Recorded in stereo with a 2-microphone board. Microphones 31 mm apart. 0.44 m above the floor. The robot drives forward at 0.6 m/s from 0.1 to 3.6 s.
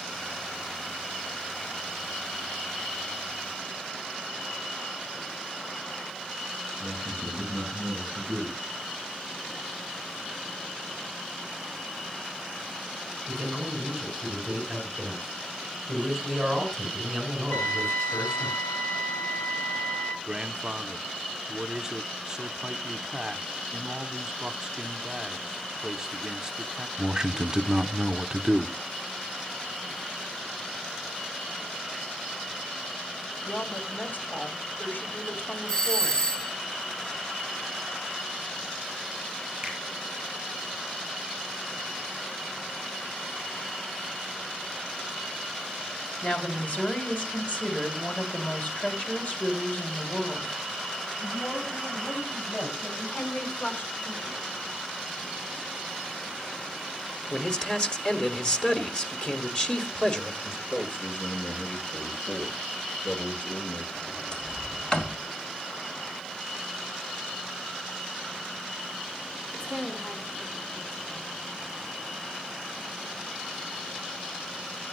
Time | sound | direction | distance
6.8 | a man speaking | 20° right (ahead or behind) | 8.5 m
13.3 | a man speaking | centre (ahead or behind) | 6 m
17.5 | a trumpet | 65° left (ahead or behind) | 2 m
20.3 | a man speaking | 20° right (ahead or behind) | 0.8 m
27.0 | a man speaking | 20° right (ahead or behind) | 0.7 m
33.4 | a woman speaking | 65° left (ahead or behind) | 2.0 m
35.7 | a doorbell | 25° left (ahead or behind) | 3.5 m
39.6 | a finger snap | 20° right (ahead or behind) | 8.5 m
46.2 | a woman speaking | 55° left (ahead or behind) | 2.5 m
51.2 | a man speaking | 55° left (ahead or behind) | 7 m
52.8 | a woman speaking | 70° left (ahead or behind) | 4 m
57.3 | a man speaking | 30° left (ahead or behind) | 1.4 m
60.4 | a man speaking | 70° left (ahead or behind) | 9 m
64.0 | a sliding door | 25° left (ahead or behind) | 1.9 m
69.5 | a woman speaking | 30° left (ahead or behind) | 3 m